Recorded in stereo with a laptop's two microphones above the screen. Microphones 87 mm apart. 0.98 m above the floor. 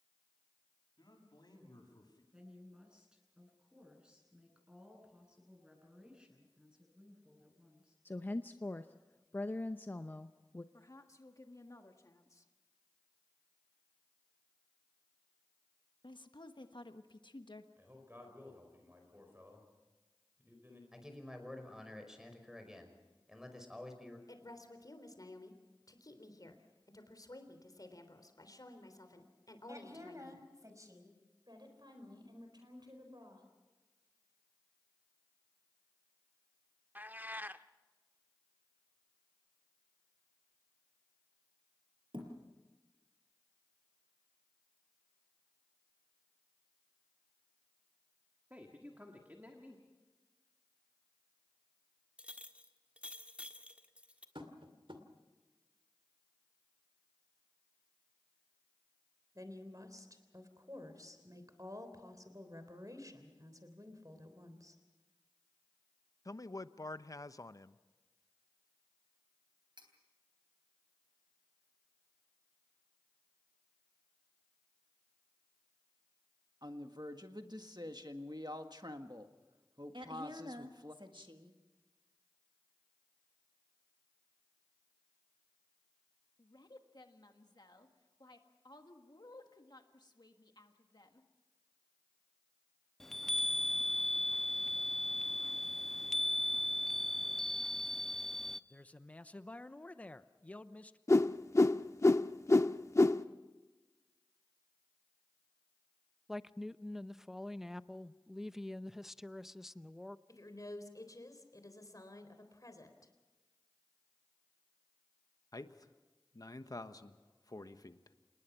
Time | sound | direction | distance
1.0 | a man speaking | 50° left (ahead or behind) | 8 m
2.3 | a woman speaking | 10° right (ahead or behind) | 10 m
8.1 | a woman speaking | 25° left (ahead or behind) | 0.8 m
10.7 | a woman speaking | 40° left (ahead or behind) | 1.6 m
16.0 | a woman speaking | 65° left (ahead or behind) | 1.4 m
17.8 | a man speaking | 25° right (ahead or behind) | 5 m
20.9 | a man speaking | 5° right (ahead or behind) | 5.5 m
24.3 | a woman speaking | 45° left (ahead or behind) | 4 m
29.7 | a woman speaking | 40° right (ahead or behind) | 5.5 m
31.5 | a woman speaking | 60° right (ahead or behind) | 4.5 m
37.0 | a cat meowing | 20° right (ahead or behind) | 0.7 m
42.1 | a thud | 70° right (ahead or behind) | 5 m
48.5 | a man speaking | 20° right (ahead or behind) | 1.6 m
52.2 | a clink | 15° right (ahead or behind) | 1.6 m
54.4 | tapping | 85° right | 2.5 m
59.4 | a woman speaking | 40° right (ahead or behind) | 3 m
66.2 | a man speaking | 40° left (ahead or behind) | 0.8 m
69.8 | cutlery clinking | 70° right (ahead or behind) | 3.5 m
76.6 | a woman speaking | 55° right (ahead or behind) | 1.7 m
79.9 | a woman speaking | 70° right (ahead or behind) | 1.8 m
86.4 | a woman speaking | 55° left (ahead or behind) | 1.7 m
93.0 | a chime | 5° left (ahead or behind) | 0.6 m
98.7 | a man speaking | 15° left (ahead or behind) | 0.8 m
101.1 | a whoosh | 35° left (ahead or behind) | 0.6 m
106.3 | a woman speaking | 5° right (ahead or behind) | 0.7 m
110.3 | a woman speaking | 45° left (ahead or behind) | 3.5 m
115.5 | a man speaking | 45° left (ahead or behind) | 1.3 m